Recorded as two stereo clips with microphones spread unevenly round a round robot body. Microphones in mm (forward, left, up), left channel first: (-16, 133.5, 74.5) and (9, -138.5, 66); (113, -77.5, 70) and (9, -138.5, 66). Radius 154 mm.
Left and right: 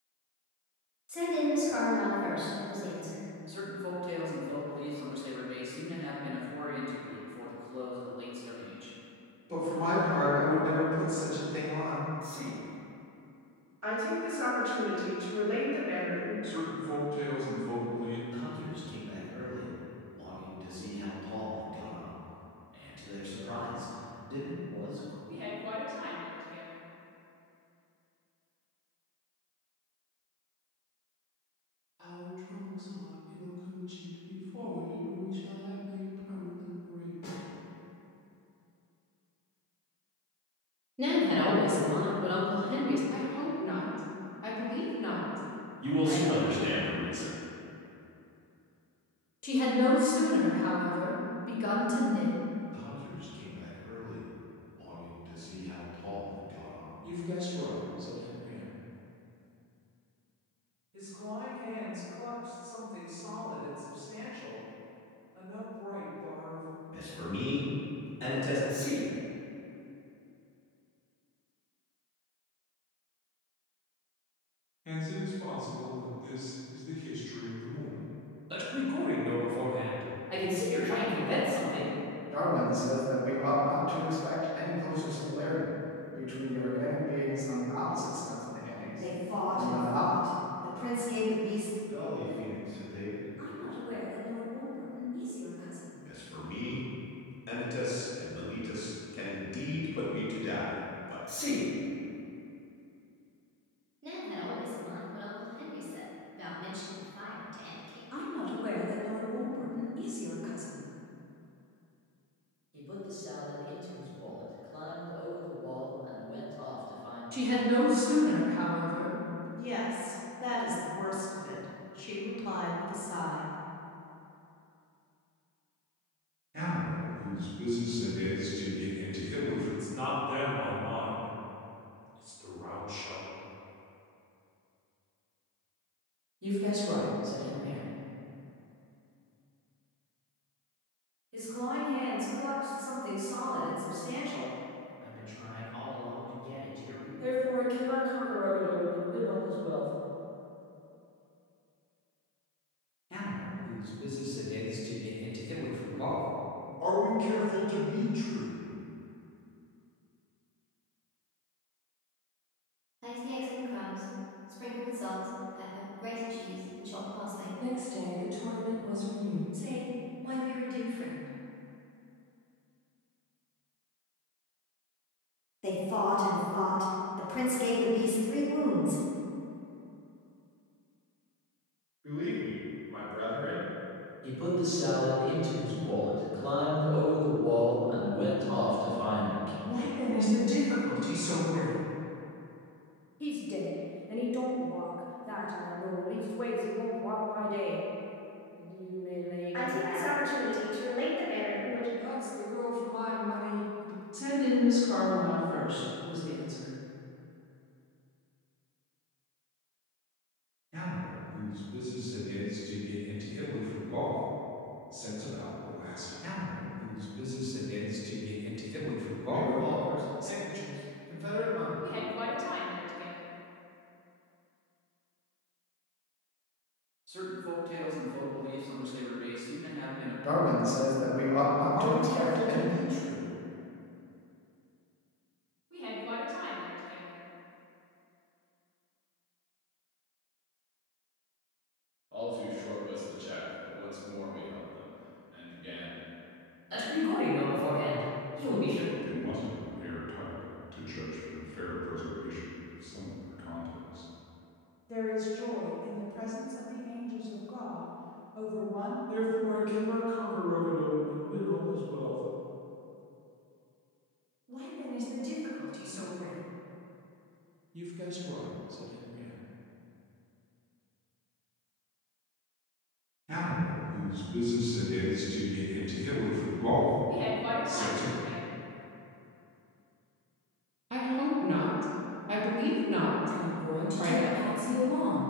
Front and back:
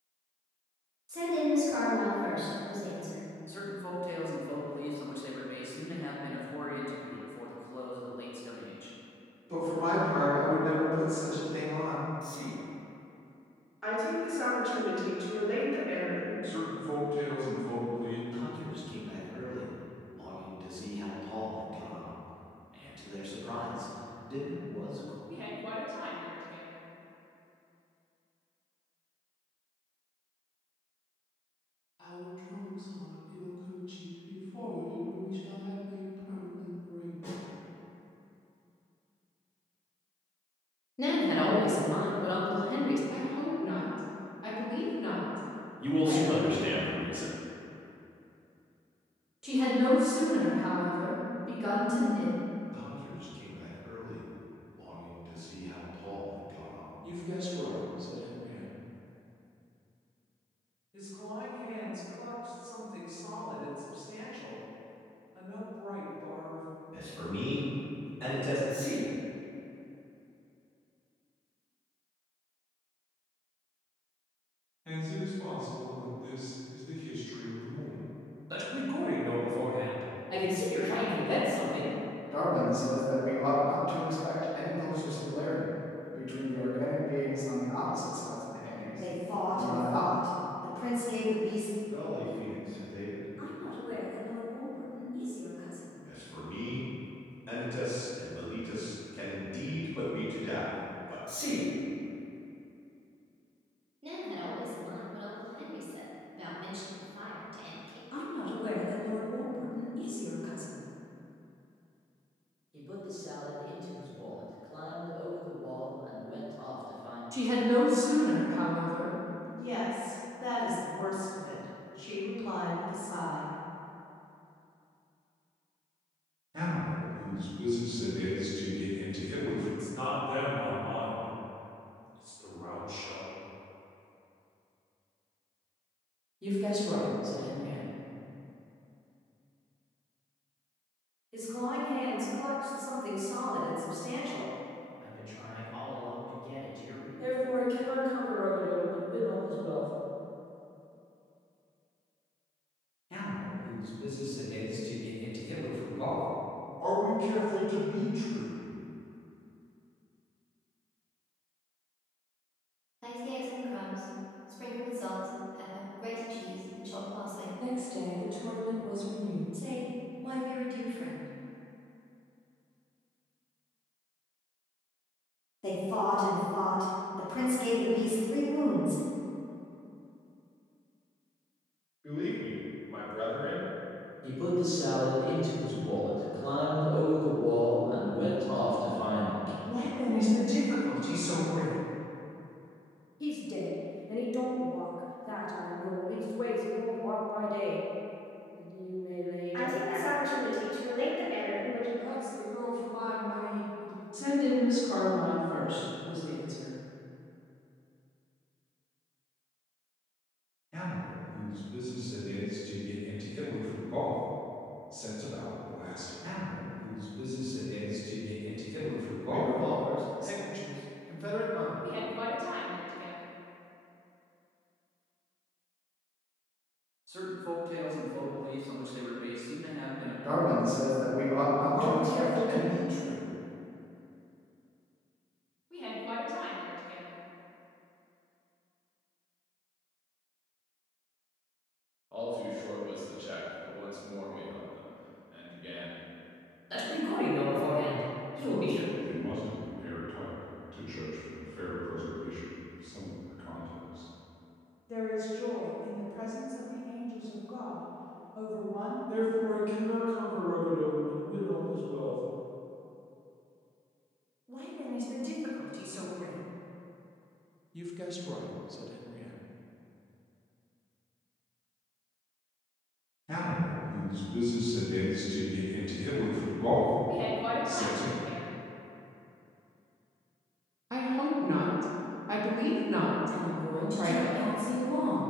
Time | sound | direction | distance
1.1 | a woman speaking | 165° right | 1.1 m
3.5 | a man speaking | 35° right | 0.8 m
9.5 | a woman speaking | 125° right | 1.4 m
12.2 | a man speaking | 20° right | 0.9 m
13.8 | a woman speaking | 60° right | 1.8 m
16.4 | a man speaking | 80° right | 1.9 m
18.3 | a man speaking | 70° right | 1.4 m
25.3 | a woman speaking | 90° right | 0.9 m
32.0 | a woman speaking | 10° right | 1.7 m
37.2 | a snare drum | 85° left | 1.1 m
41.0 | a woman speaking | 25° right | 0.8 m
43.1 | a woman speaking | 25° left | 0.9 m
45.8 | a man speaking | 75° right | 1.0 m
49.4 | a woman speaking | 130° left | 0.7 m
52.7 | a man speaking | 90° right | 1.3 m
57.0 | a woman speaking | 150° right | 1.0 m
60.9 | a woman speaking | 85° right | 1.7 m
66.9 | a man speaking | 80° left | 1.3 m
68.7 | a man speaking | 155° left | 0.7 m
74.8 | a man speaking | 105° left | 1.2 m
78.5 | a man speaking | 135° right | 0.6 m
80.3 | a man speaking | 15° left | 1.2 m
82.3 | a man speaking | 25° right | 1.0 m
89.0 | a woman speaking | 35° right | 0.9 m
91.9 | a man speaking | 20° right | 1.6 m
93.4 | a woman speaking | 30° right | 1.9 m
96.0 | a man speaking | 95° left | 0.8 m
101.3 | a man speaking | 10° right | 1.6 m
104.0 | a woman speaking | 120° right | 1.0 m
108.1 | a woman speaking | straight ahead | 0.8 m
112.7 | a man speaking | 65° right | 1.8 m
117.3 | a woman speaking | 105° right | 0.7 m
119.6 | a woman speaking | 65° left | 0.6 m
126.5 | a man speaking | 120° right | 1.2 m
129.8 | a man speaking | 25° right | 1.5 m
136.4 | a woman speaking | 65° right | 1.6 m
141.3 | a woman speaking | 60° right | 2.0 m
145.0 | a man speaking | 15° right | 1.2 m
147.2 | a man speaking | 85° right | 1.6 m
153.1 | a man speaking | 30° left | 0.9 m
156.8 | a man speaking | 75° left | 0.9 m
163.0 | a woman speaking | 50° right | 1.3 m
167.6 | a woman speaking | 135° right | 1.2 m
169.5 | a woman speaking | 135° right | 0.9 m
175.6 | a woman speaking | 50° left | 0.8 m
182.0 | a man speaking | 55° right | 2.0 m
184.2 | a man speaking | 25° right | 1.8 m
189.6 | a woman speaking | 70° left | 1.4 m
193.2 | a woman speaking | 15° left | 0.6 m
199.5 | a woman speaking | 20° left | 1.3 m
202.0 | a woman speaking | 65° left | 0.7 m
204.1 | a woman speaking | straight ahead | 1.0 m
210.7 | a man speaking | 55° right | 1.8 m
216.2 | a man speaking | 170° right | 0.8 m
219.3 | a man speaking | 45° right | 0.9 m
221.8 | a woman speaking | 165° left | 0.6 m
227.1 | a man speaking | 110° right | 1.0 m
230.2 | a man speaking | 150° left | 0.7 m
231.7 | a man speaking | 15° right | 1.7 m
235.7 | a woman speaking | 50° right | 1.8 m
242.1 | a man speaking | 80° right | 0.8 m
246.7 | a man speaking | 55° right | 1.8 m
248.9 | a man speaking | 135° left | 0.8 m
254.9 | a woman speaking | 35° left | 0.6 m
259.1 | a man speaking | 80° right | 1.9 m
264.5 | a woman speaking | 80° right | 0.9 m
267.7 | a woman speaking | 65° right | 0.6 m
273.3 | a man speaking | 20° right | 1.9 m
277.1 | a woman speaking | 55° right | 1.8 m
280.9 | a woman speaking | 120° right | 0.7 m
283.3 | a woman speaking | 75° left | 0.9 m